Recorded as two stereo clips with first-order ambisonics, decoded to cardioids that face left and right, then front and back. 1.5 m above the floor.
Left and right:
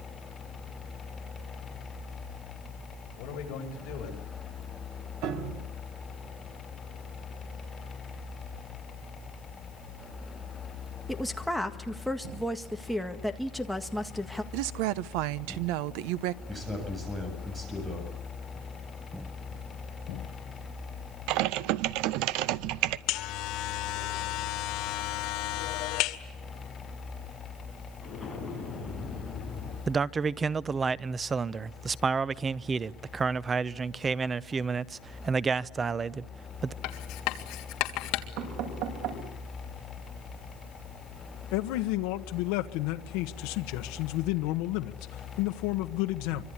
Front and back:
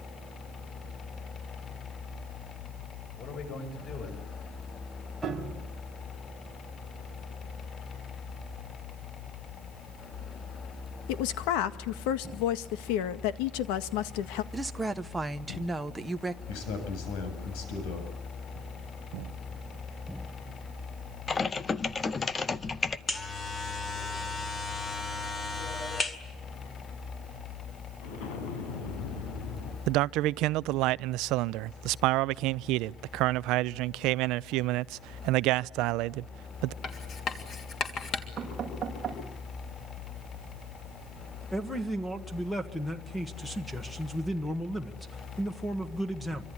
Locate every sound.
3.2 s a man speaking: 55° left, 9 m
5.2 s a piano: 100° right, 3 m
11.1 s a woman speaking: straight ahead, 1.7 m
14.5 s a woman speaking: 95° right, 1.0 m
16.5 s a man speaking: 15° right, 7.5 m
21.3 s typing on a keyboard: 70° right, 0.7 m
23.1 s a buzzer: 70° left, 2 m
28.0 s an explosion: 5° left, 7 m
29.9 s a man speaking: 160° right, 0.6 m
36.8 s writing: 60° left, 3 m
38.4 s knocking: 105° right, 7 m
41.5 s a man speaking: 85° left, 1.4 m